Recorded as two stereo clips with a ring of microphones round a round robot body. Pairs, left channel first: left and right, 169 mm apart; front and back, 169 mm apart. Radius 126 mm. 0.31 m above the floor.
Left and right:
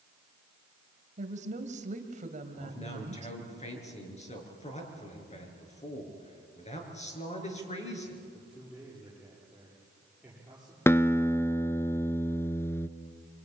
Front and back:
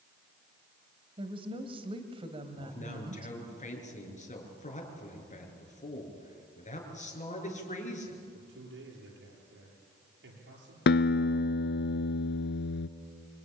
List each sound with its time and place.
1.2 s a woman speaking: 125° right, 2 m
2.5 s a man speaking: 45° left, 6.5 m
8.3 s a man speaking: straight behind, 8 m
10.9 s a guitar: 15° left, 0.9 m